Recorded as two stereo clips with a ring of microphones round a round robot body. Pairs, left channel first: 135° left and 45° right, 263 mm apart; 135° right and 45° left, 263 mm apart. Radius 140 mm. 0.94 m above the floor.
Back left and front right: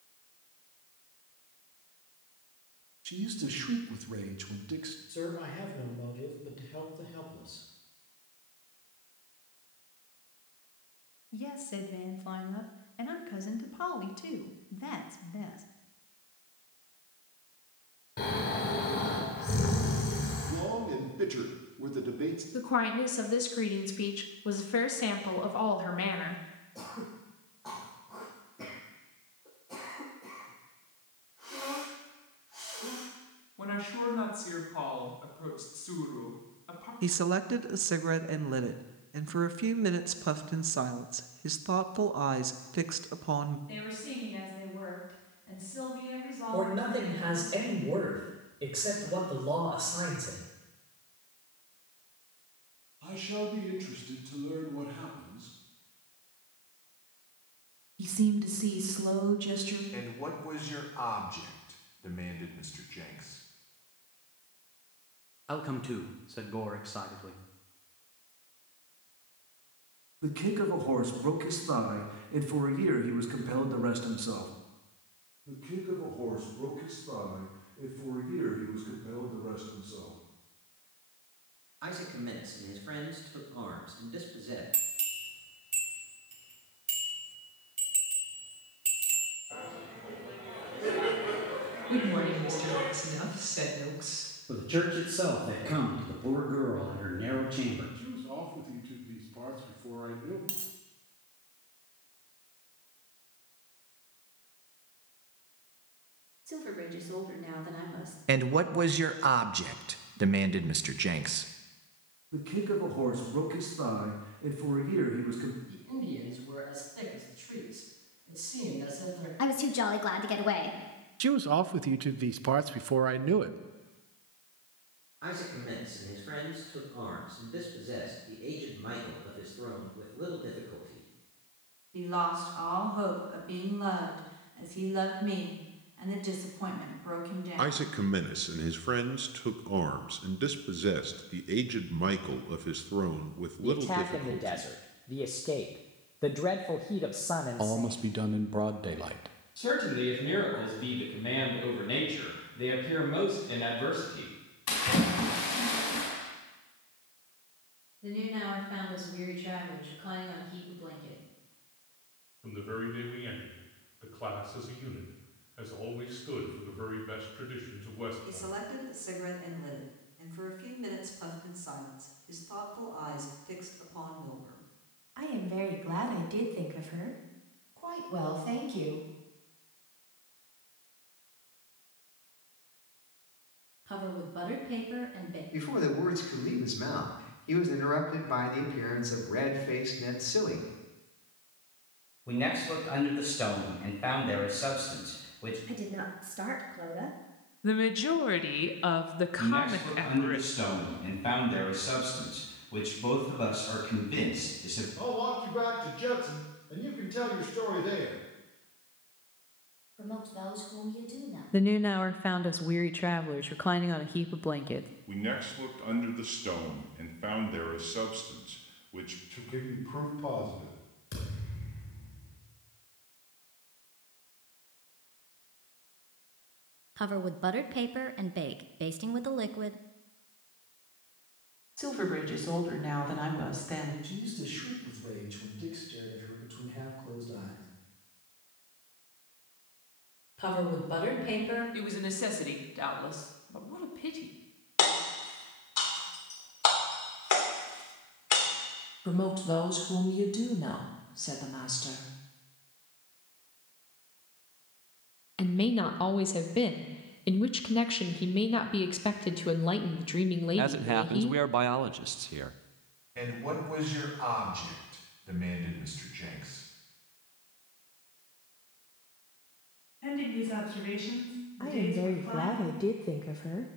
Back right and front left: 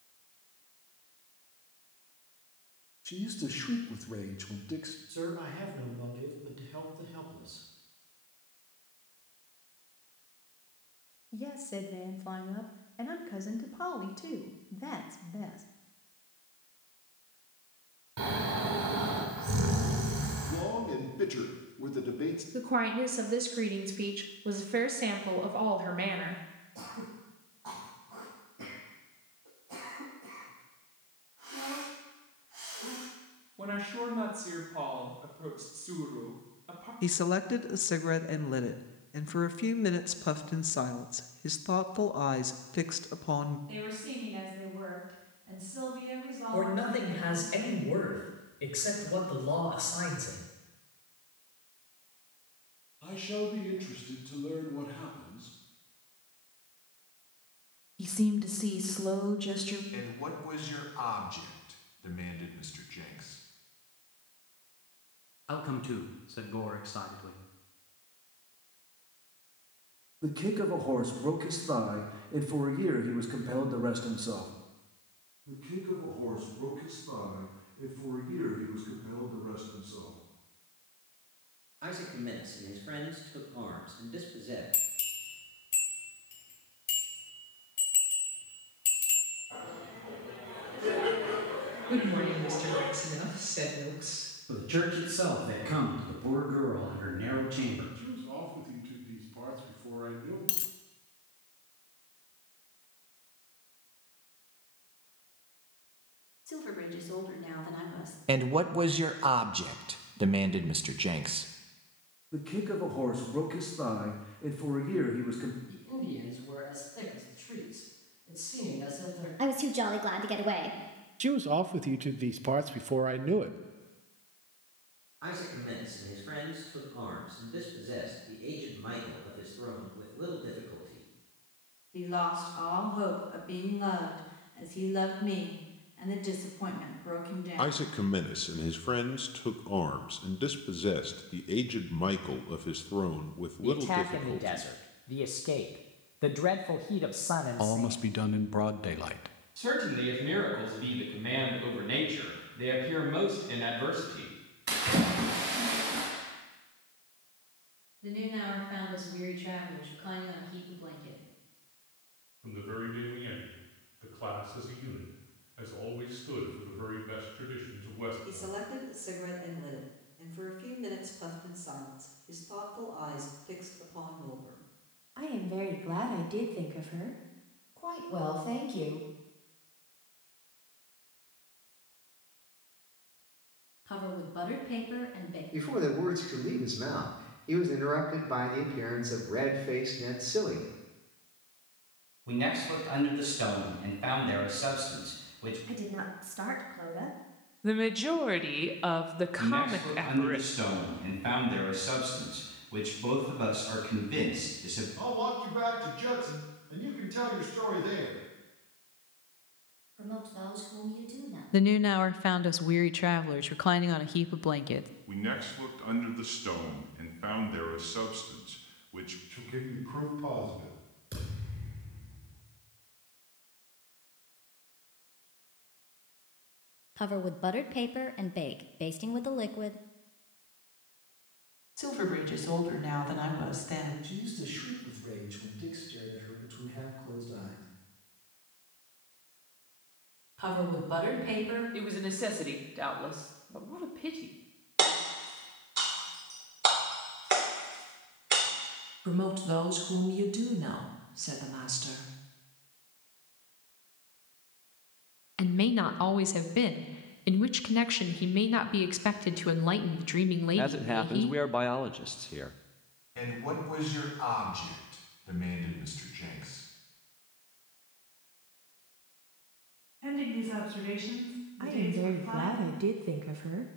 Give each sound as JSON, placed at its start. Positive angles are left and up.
{"t": 3.0, "sound": "a man speaking", "azimuth_deg": -55, "distance_m": 1.4}
{"t": 5.1, "sound": "a man speaking", "azimuth_deg": 75, "distance_m": 3.0}
{"t": 11.3, "sound": "a woman speaking", "azimuth_deg": 145, "distance_m": 1.4}
{"t": 18.2, "sound": "snoring", "azimuth_deg": 75, "distance_m": 1.9}
{"t": 20.4, "sound": "a man speaking", "azimuth_deg": -90, "distance_m": 2.0}
{"t": 22.5, "sound": "a woman speaking", "azimuth_deg": 100, "distance_m": 1.4}
{"t": 26.8, "sound": "throat clearing", "azimuth_deg": 45, "distance_m": 7.0}
{"t": 33.6, "sound": "a woman speaking", "azimuth_deg": 110, "distance_m": 2.5}
{"t": 37.0, "sound": "a woman speaking", "azimuth_deg": -85, "distance_m": 0.7}
{"t": 43.7, "sound": "a woman speaking", "azimuth_deg": 85, "distance_m": 7.5}
{"t": 46.5, "sound": "a man speaking", "azimuth_deg": -115, "distance_m": 5.5}
{"t": 53.0, "sound": "a man speaking", "azimuth_deg": -50, "distance_m": 5.5}
{"t": 58.0, "sound": "a woman speaking", "azimuth_deg": -45, "distance_m": 1.7}
{"t": 59.9, "sound": "a man speaking", "azimuth_deg": -145, "distance_m": 2.5}
{"t": 65.5, "sound": "a man speaking", "azimuth_deg": -135, "distance_m": 1.1}
{"t": 70.2, "sound": "a man speaking", "azimuth_deg": -30, "distance_m": 1.7}
{"t": 75.5, "sound": "a man speaking", "azimuth_deg": 30, "distance_m": 4.5}
{"t": 81.8, "sound": "a man speaking", "azimuth_deg": -20, "distance_m": 2.0}
{"t": 84.7, "sound": "a bell", "azimuth_deg": -110, "distance_m": 4.5}
{"t": 89.5, "sound": "laughter", "azimuth_deg": 40, "distance_m": 5.5}
{"t": 91.9, "sound": "a woman speaking", "azimuth_deg": -15, "distance_m": 4.0}
{"t": 94.5, "sound": "a man speaking", "azimuth_deg": 30, "distance_m": 2.0}
{"t": 98.0, "sound": "a man speaking", "azimuth_deg": 30, "distance_m": 2.5}
{"t": 100.5, "sound": "a dropped coin", "azimuth_deg": -125, "distance_m": 0.5}
{"t": 106.5, "sound": "a woman speaking", "azimuth_deg": -100, "distance_m": 3.0}
{"t": 108.3, "sound": "a man speaking", "azimuth_deg": -15, "distance_m": 0.7}
{"t": 112.3, "sound": "a man speaking", "azimuth_deg": -45, "distance_m": 1.6}
{"t": 115.7, "sound": "a man speaking", "azimuth_deg": -55, "distance_m": 6.5}
{"t": 119.4, "sound": "a woman speaking", "azimuth_deg": 110, "distance_m": 1.4}
{"t": 121.2, "sound": "a man speaking", "azimuth_deg": -15, "distance_m": 0.6}
{"t": 125.2, "sound": "a man speaking", "azimuth_deg": 10, "distance_m": 2.5}
{"t": 131.9, "sound": "a woman speaking", "azimuth_deg": -75, "distance_m": 3.0}
{"t": 137.6, "sound": "a man speaking", "azimuth_deg": -75, "distance_m": 0.7}
{"t": 143.6, "sound": "a man speaking", "azimuth_deg": -150, "distance_m": 0.7}
{"t": 147.6, "sound": "a man speaking", "azimuth_deg": -120, "distance_m": 0.7}
{"t": 149.6, "sound": "a man speaking", "azimuth_deg": 60, "distance_m": 5.5}
{"t": 154.7, "sound": "a splash", "azimuth_deg": 100, "distance_m": 4.5}
{"t": 158.0, "sound": "a woman speaking", "azimuth_deg": 25, "distance_m": 6.0}
{"t": 162.4, "sound": "a man speaking", "azimuth_deg": 45, "distance_m": 6.5}
{"t": 168.2, "sound": "a woman speaking", "azimuth_deg": -25, "distance_m": 3.5}
{"t": 175.2, "sound": "a woman speaking", "azimuth_deg": -30, "distance_m": 2.0}
{"t": 177.8, "sound": "a woman speaking", "azimuth_deg": -60, "distance_m": 4.5}
{"t": 183.9, "sound": "a woman speaking", "azimuth_deg": -95, "distance_m": 2.0}
{"t": 185.5, "sound": "a man speaking", "azimuth_deg": 120, "distance_m": 2.5}
{"t": 192.3, "sound": "a man speaking", "azimuth_deg": 55, "distance_m": 4.0}
{"t": 195.7, "sound": "a woman speaking", "azimuth_deg": 15, "distance_m": 1.7}
{"t": 197.6, "sound": "a woman speaking", "azimuth_deg": 135, "distance_m": 0.9}
{"t": 199.4, "sound": "a man speaking", "azimuth_deg": 65, "distance_m": 5.5}
{"t": 205.0, "sound": "a man speaking", "azimuth_deg": 60, "distance_m": 3.5}
{"t": 210.0, "sound": "a woman speaking", "azimuth_deg": 60, "distance_m": 4.5}
{"t": 211.5, "sound": "a woman speaking", "azimuth_deg": -140, "distance_m": 0.6}
{"t": 215.1, "sound": "a man speaking", "azimuth_deg": 15, "distance_m": 1.8}
{"t": 219.3, "sound": "a man speaking", "azimuth_deg": 65, "distance_m": 5.0}
{"t": 221.1, "sound": "a thud", "azimuth_deg": 100, "distance_m": 5.0}
{"t": 227.0, "sound": "a woman speaking", "azimuth_deg": -80, "distance_m": 0.7}
{"t": 231.8, "sound": "a woman speaking", "azimuth_deg": -140, "distance_m": 2.5}
{"t": 234.0, "sound": "a man speaking", "azimuth_deg": 25, "distance_m": 6.0}
{"t": 240.4, "sound": "a woman speaking", "azimuth_deg": 75, "distance_m": 3.5}
{"t": 241.7, "sound": "a woman speaking", "azimuth_deg": 130, "distance_m": 1.9}
{"t": 244.8, "sound": "hammering", "azimuth_deg": 95, "distance_m": 3.5}
{"t": 249.1, "sound": "a woman speaking", "azimuth_deg": 60, "distance_m": 1.5}
{"t": 255.4, "sound": "a woman speaking", "azimuth_deg": -155, "distance_m": 0.7}
{"t": 260.6, "sound": "a man speaking", "azimuth_deg": -50, "distance_m": 0.6}
{"t": 263.1, "sound": "a man speaking", "azimuth_deg": -105, "distance_m": 5.0}
{"t": 270.0, "sound": "a woman speaking", "azimuth_deg": 75, "distance_m": 7.5}
{"t": 271.6, "sound": "a woman speaking", "azimuth_deg": 60, "distance_m": 0.8}